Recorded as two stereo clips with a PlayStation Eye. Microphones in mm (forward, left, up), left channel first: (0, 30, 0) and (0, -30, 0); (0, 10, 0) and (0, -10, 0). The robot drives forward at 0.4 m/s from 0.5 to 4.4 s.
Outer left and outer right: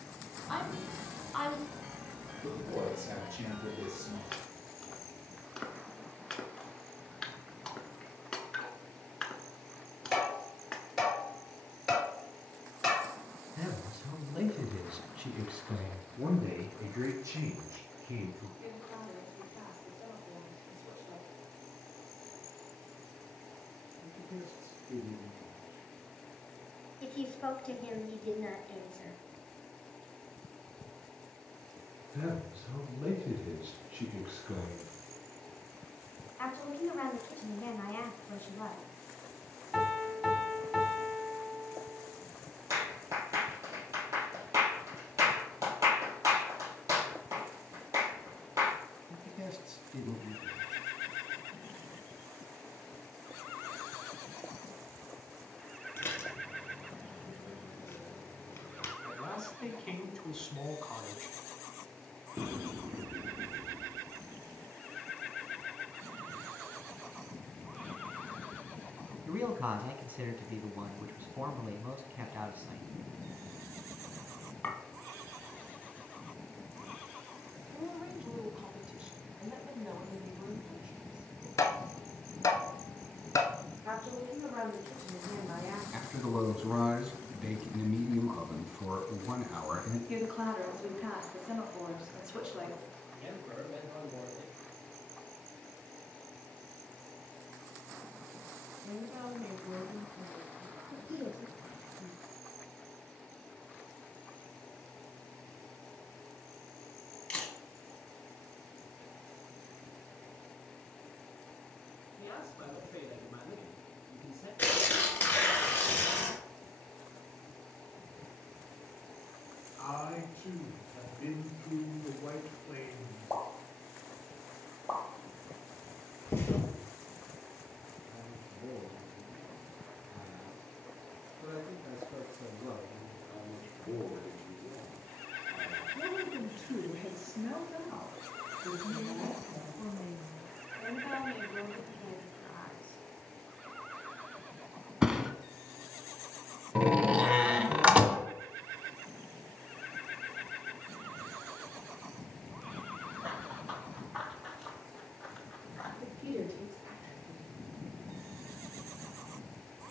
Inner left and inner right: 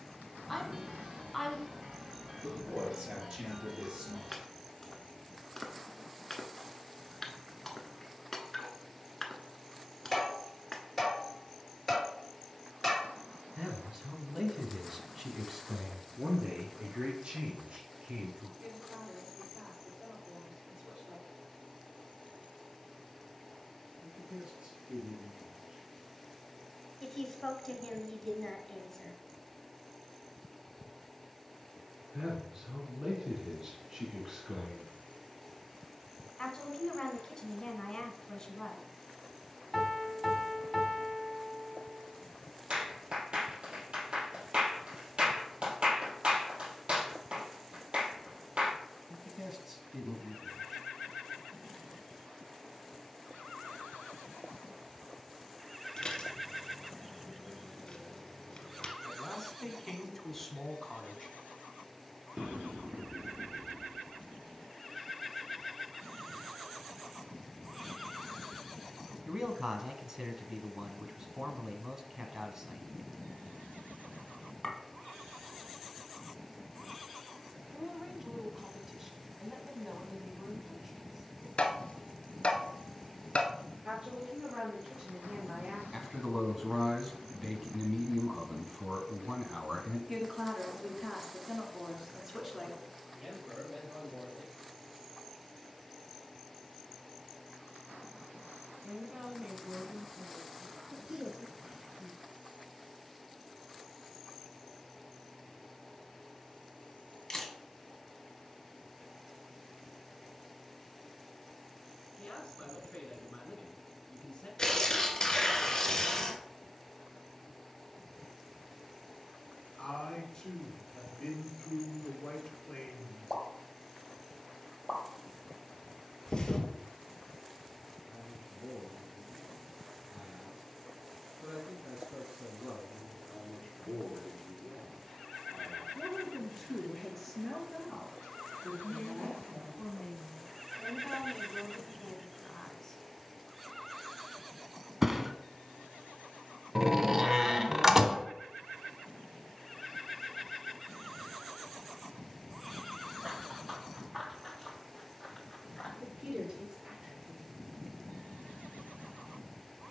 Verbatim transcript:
I mean, I... Tudo pode, certinho, bellissimo. Heavens, how late it is, she exclaimed. One day, a great change came to If you spoke to him, he did not answer. Heavens, how late it is, she exclaimed. After looking around the kitchen again, I asked where she was. The guests didn't eat much. At last they came to a small cottage. The real cause I considered to be the one which was formerly most kept out of sight. We'll arrange a little competition and let them know in the neighboring countries. After looking around the kitchen again, I asked. After the loaves rise, bake in a medium oven for one hour and hear the clatter as we pass the semaphores and switch lights. The emperor went on board it. Annabelle made woven clothes. He asked, I'm afraid I do my living. You can set I, too, have been through the white flames. I was bored, I asked. But I think I spoke so low. How much more did you want? I asked. One of them, too, had smelled out. Did he like her? Or maybe. Annabelle made woven thread with her eyes. Peters was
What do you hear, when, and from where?
0.5 s a woman speaking: 5° left (ahead or behind), 1.2 m
2.4 s a man speaking: 60° right (ahead or behind), 3.5 m; by 4.2 s 50° right (ahead or behind), 3.5 m
4.3 s chopping: 10° left (ahead or behind), 1.0 m
10.1 s tapping: centre (ahead or behind), 3 m
13.6 s a man speaking: 20° right (ahead or behind), 1.0 m
16.2 s a man speaking: 60° right (ahead or behind), 2.5 m
18.6 s a woman speaking: 50° right (ahead or behind), 4 m
24.0 s a man speaking: 55° right (ahead or behind), 2.5 m
27.0 s a woman speaking: 15° left (ahead or behind), 1.2 m
32.1 s a man speaking: 30° right (ahead or behind), 2 m
36.4 s a woman speaking: 35° left (ahead or behind), 1.4 m
39.7 s a piano: 5° right (ahead or behind), 1.2 m
42.7 s a clap: 65° right (ahead or behind), 3.5 m
49.1 s a man speaking: 15° right (ahead or behind), 1.0 m
56.0 s dishes clattering: 40° left (ahead or behind), 1.2 m
59.0 s a man speaking: 10° left (ahead or behind), 1.5 m
62.4 s an explosion: 55° right (ahead or behind), 0.7 m
69.3 s a man speaking: 35° right (ahead or behind), 1.3 m
74.6 s a clink: 30° left (ahead or behind), 1.2 m
77.7 s a woman speaking: 20° right (ahead or behind), 1.4 m
81.6 s tapping: 65° left (ahead or behind), 0.9 m
83.8 s a woman speaking: 55° right (ahead or behind), 3.5 m
85.9 s a man speaking: 10° right (ahead or behind), 1.1 m
90.1 s a woman speaking: 15° right (ahead or behind), 2 m
93.1 s a man speaking: 25° right (ahead or behind), 3 m
98.8 s a woman speaking: 40° right (ahead or behind), 1.2 m
100.9 s a woman speaking: 55° right (ahead or behind), 2 m
107.3 s a camera shutter: 15° left (ahead or behind), 1.8 m
112.2 s a man speaking: 50° left (ahead or behind), 2 m
114.6 s tearing paper: 30° left (ahead or behind), 1.8 m
119.8 s a man speaking: 30° left (ahead or behind), 2 m
123.3 s a pop: 5° right (ahead or behind), 3 m
126.3 s a thud: 40° left (ahead or behind), 1.3 m
128.1 s a man speaking: 60° right (ahead or behind), 2.5 m
133.3 s a man speaking: 15° left (ahead or behind), 2.5 m
135.9 s a woman speaking: centre (ahead or behind), 2.5 m
138.8 s a woman speaking: 30° left (ahead or behind), 1.4 m
140.8 s a woman speaking: 25° left (ahead or behind), 1.0 m
145.0 s a thud: 15° right (ahead or behind), 0.7 m
146.8 s a door slam: 25° right (ahead or behind), 0.7 m
153.2 s running footsteps: 30° right (ahead or behind), 3 m; by 155.9 s 25° left (ahead or behind), 2.5 m
156.0 s a woman speaking: 50° right (ahead or behind), 3.5 m